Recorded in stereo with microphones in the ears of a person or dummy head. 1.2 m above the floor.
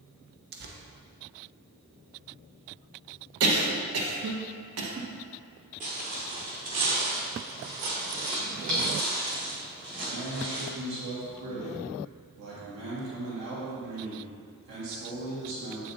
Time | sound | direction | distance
0.5 | tearing paper | 50° right (ahead or behind) | 1.1 m
3.4 | a cough | 70° right (ahead or behind) | 1.5 m
5.8 | footsteps | 30° right (ahead or behind) | 1.3 m
10.0 | a man speaking | 75° right (ahead or behind) | 2 m